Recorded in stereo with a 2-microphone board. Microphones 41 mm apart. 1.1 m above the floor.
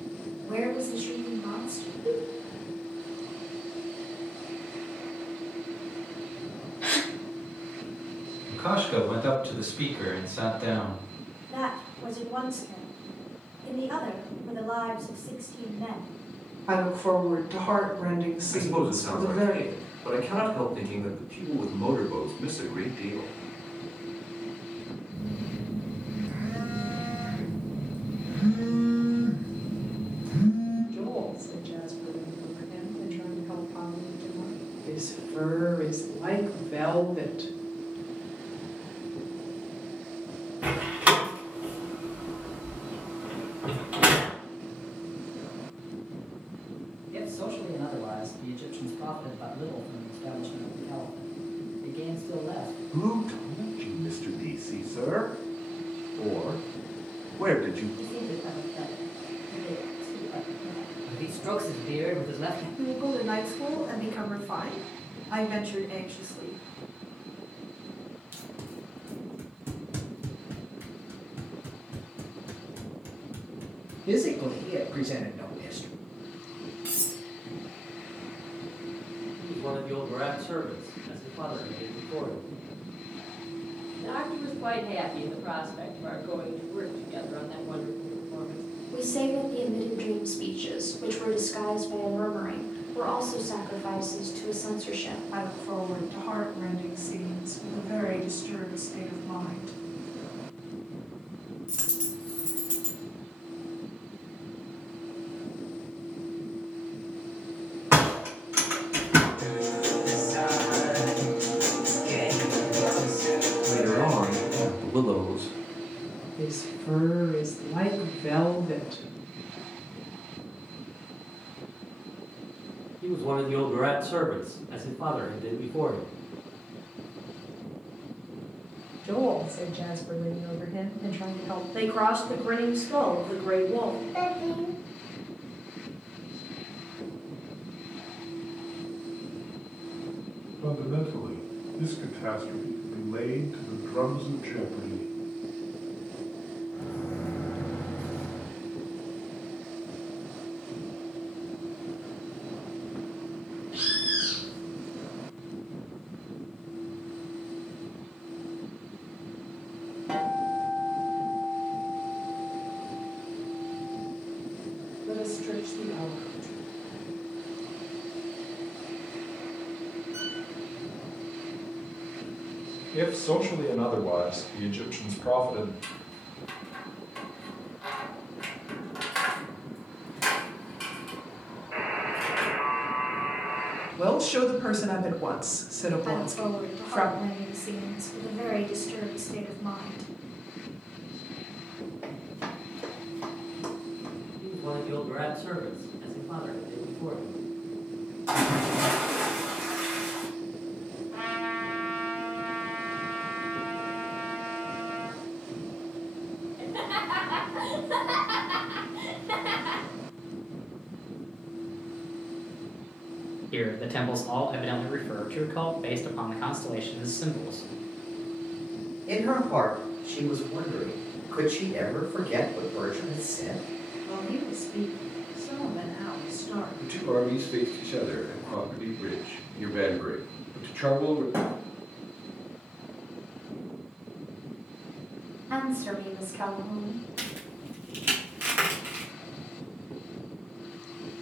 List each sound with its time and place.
0.4 s a woman speaking: 40° right (ahead or behind), 1.9 m
2.0 s a cowbell: 75° right (ahead or behind), 1.4 m
6.8 s a gasp: 40° left (ahead or behind), 0.7 m
8.5 s a man speaking: 40° right (ahead or behind), 1.8 m
11.5 s a woman speaking: 85° right, 1.6 m
16.7 s a woman speaking: 60° right (ahead or behind), 1.4 m
18.5 s a man speaking: 40° right (ahead or behind), 1.1 m
25.1 s a phone buzzing: 40° right (ahead or behind), 0.6 m
30.9 s a woman speaking: 25° right (ahead or behind), 1.0 m
34.9 s a woman speaking: 30° right (ahead or behind), 0.9 m
40.6 s a door slam: 35° right (ahead or behind), 1.0 m
47.1 s a man speaking: 60° right (ahead or behind), 1.1 m
52.9 s a man speaking: 70° right (ahead or behind), 1.3 m
58.0 s a woman speaking: 60° right (ahead or behind), 1.4 m
61.0 s a man speaking: 55° right (ahead or behind), 0.8 m
62.8 s a woman speaking: 35° right (ahead or behind), 0.7 m
68.3 s tape being pulled: 60° right (ahead or behind), 0.6 m
74.1 s a man speaking: 15° right (ahead or behind), 0.5 m
76.8 s cutlery clinking: 55° right (ahead or behind), 1.6 m
79.4 s a man speaking: 20° right (ahead or behind), 1.1 m
84.0 s a woman speaking: 25° right (ahead or behind), 0.7 m
88.9 s a woman speaking: 30° left (ahead or behind), 0.9 m
95.3 s a woman speaking: 70° right (ahead or behind), 1.9 m
101.7 s a dropped coin: 20° left (ahead or behind), 1.3 m
107.9 s a door slam: 65° right (ahead or behind), 1.2 m
109.4 s a guitar: 50° right (ahead or behind), 1.0 m
113.7 s a man speaking: 60° right (ahead or behind), 0.5 m
116.4 s a woman speaking: 15° left (ahead or behind), 0.9 m
123.0 s a man speaking: 65° right (ahead or behind), 1.9 m
129.0 s a woman speaking: 45° right (ahead or behind), 1.3 m
131.7 s a woman speaking: 45° right (ahead or behind), 1.0 m
134.1 s a child speaking: 5° left (ahead or behind), 1.0 m
140.6 s a man speaking: 40° right (ahead or behind), 1.8 m
146.7 s a microwave: 55° left (ahead or behind), 0.5 m
153.7 s a bird: 40° right (ahead or behind), 0.9 m
160.1 s a guitar: 20° right (ahead or behind), 0.6 m
165.1 s a woman speaking: 10° right (ahead or behind), 0.8 m
170.1 s a violin: 70° right (ahead or behind), 0.6 m
172.9 s a man speaking: 35° left (ahead or behind), 0.8 m
175.8 s scissors: 5° left (ahead or behind), 0.7 m
181.7 s a buzzer: 75° right (ahead or behind), 1.7 m
184.0 s a woman speaking: 5° right (ahead or behind), 0.6 m
186.1 s a woman speaking: 10° right (ahead or behind), 1.0 m
192.0 s running footsteps: 55° right (ahead or behind), 1.8 m; by 194.2 s 10° right (ahead or behind), 1.4 m
194.4 s a man speaking: 65° right (ahead or behind), 1.9 m
198.3 s a splash: 70° right (ahead or behind), 1.2 m
201.1 s a trumpet: 65° right (ahead or behind), 1.9 m
206.6 s laughter: 45° right (ahead or behind), 0.9 m
213.5 s a man speaking: 30° left (ahead or behind), 0.6 m
219.1 s a man speaking: 50° right (ahead or behind), 1.7 m
224.1 s a woman speaking: 65° right (ahead or behind), 1.2 m
226.8 s a man speaking: 50° right (ahead or behind), 0.9 m
231.3 s a thud: 75° right (ahead or behind), 1.2 m
235.5 s a woman speaking: 65° right (ahead or behind), 0.9 m
237.2 s a crack: 65° right (ahead or behind), 1.1 m